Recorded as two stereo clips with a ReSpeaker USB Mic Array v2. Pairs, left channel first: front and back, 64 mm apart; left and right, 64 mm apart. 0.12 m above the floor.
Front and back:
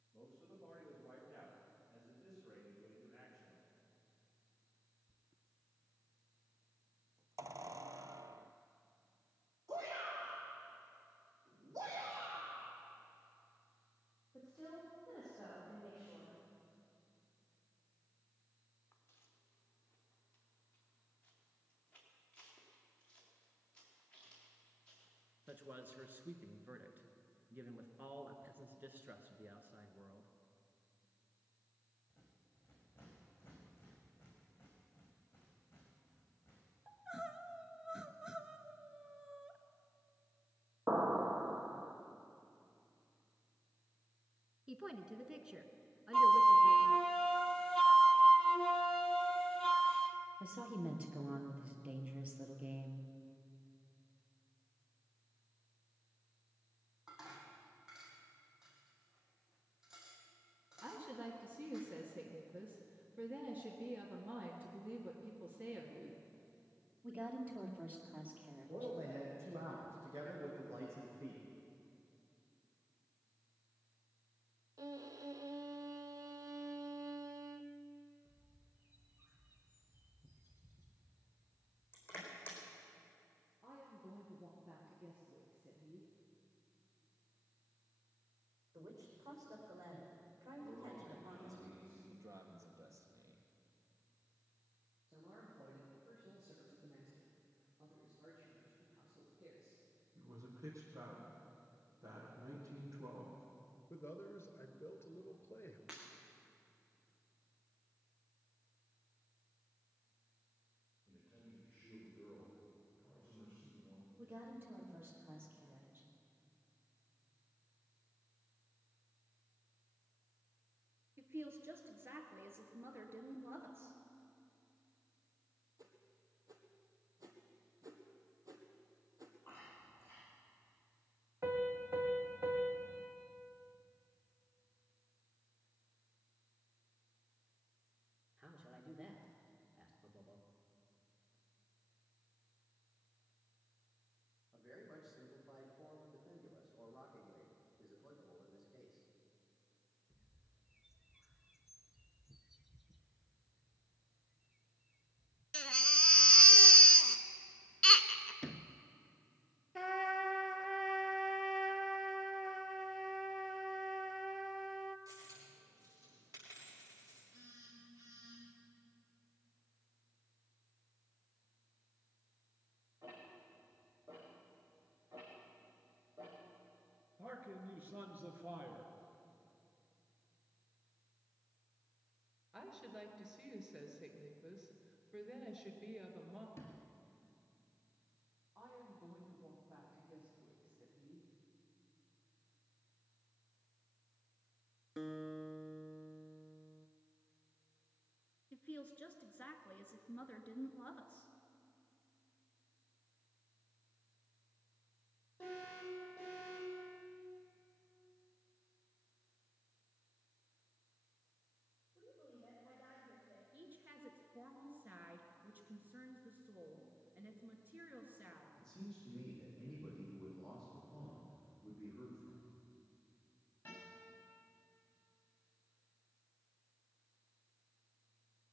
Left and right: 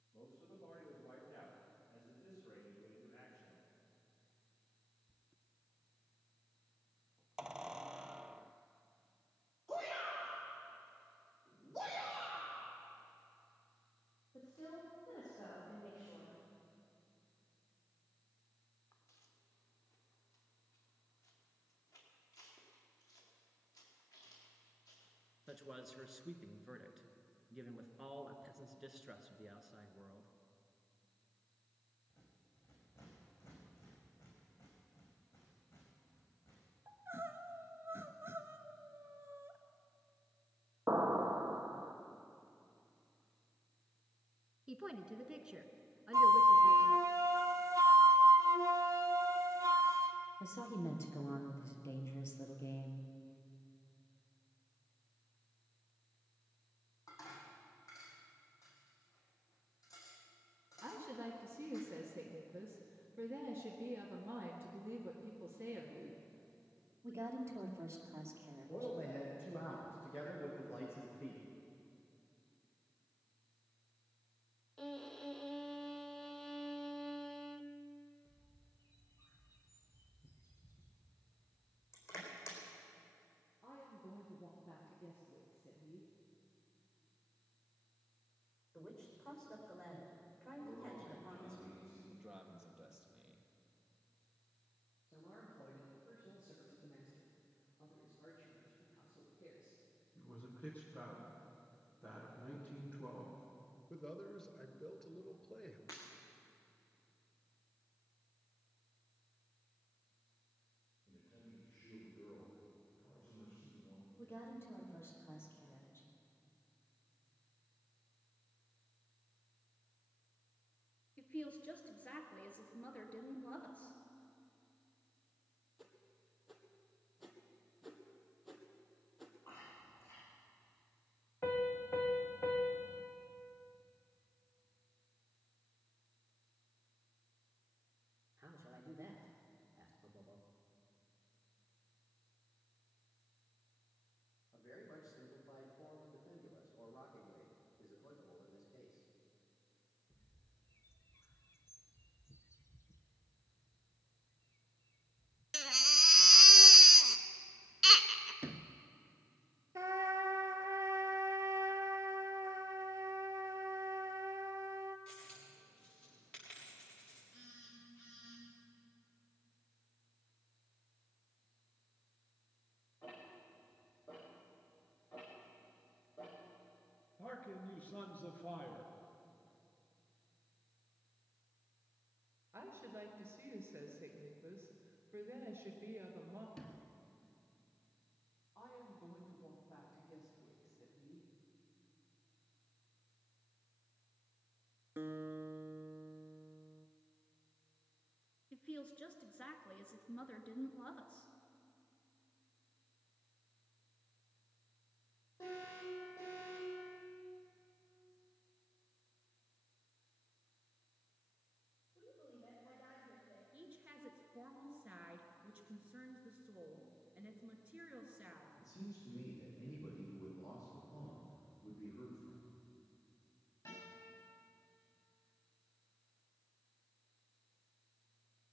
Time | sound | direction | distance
0.1 | a man speaking | 85° left | 6 m
5.1 | a squeak | 165° right | 0.6 m
9.7 | a shout | 165° left | 5 m
14.3 | a woman speaking | 80° left | 5.5 m
18.9 | footsteps | 55° left | 2.5 m
25.5 | a man speaking | 170° right | 1.4 m
32.1 | a rattle | 55° left | 5 m
36.9 | crying | 105° right | 0.8 m
40.9 | an explosion | 130° right | 1.5 m
44.7 | a woman speaking | 130° right | 1.0 m
46.1 | a flute | 80° right | 1.0 m
50.4 | a woman speaking | 120° left | 2 m
57.1 | dishes clattering | 100° left | 3 m
60.8 | a woman speaking | 135° right | 2.0 m
67.0 | a woman speaking | 120° right | 2 m
68.7 | a man speaking | 140° left | 7 m
74.8 | a violin | 170° left | 0.6 m
78.2 | a bird | 125° left | 2 m
81.9 | crushing | 55° left | 4 m
83.6 | a woman speaking | 125° left | 2 m
88.7 | a woman speaking | 165° left | 5.5 m
90.6 | a man speaking | 110° left | 6.5 m
92.1 | a man speaking | 165° right | 2.5 m
95.1 | a man speaking | 115° left | 5 m
100.2 | a man speaking | 155° left | 4 m
103.9 | a man speaking | 15° left | 1.4 m
105.9 | breaking glass | 105° left | 4 m
111.1 | a man speaking | 65° left | 6 m
114.2 | a woman speaking | 130° left | 4 m
121.2 | a woman speaking | 150° left | 1.9 m
125.8 | a whoosh | straight behind | 1.9 m
129.5 | chewing | 50° left | 7.5 m
131.4 | a piano | 140° left | 2.5 m
138.4 | a man speaking | 115° right | 2 m
144.5 | a man speaking | 95° left | 5 m
150.1 | a bird | 100° left | 0.8 m
155.5 | a baby crying | 15° right | 0.6 m
158.4 | a sliding door | 70° right | 0.6 m
159.8 | a trumpet | 90° right | 0.8 m
165.1 | a dropped coin | 155° left | 6.5 m
167.3 | a phone buzzing | 140° left | 7.5 m
173.0 | ticking | 140° left | 6.5 m
177.2 | a man speaking | 135° left | 2 m
182.5 | a woman speaking | 105° right | 2 m
186.6 | a sliding door | 15° left | 2.0 m
188.6 | a woman speaking | 115° left | 6 m
195.0 | a guitar | 95° right | 1.0 m
198.5 | a woman speaking | 40° left | 1.2 m
205.4 | an alarm | 65° left | 7 m
211.9 | a woman speaking | 55° left | 4 m
213.5 | a woman speaking | 145° right | 2 m
218.6 | a man speaking | 80° left | 5 m
223.7 | a guitar | 60° left | 7 m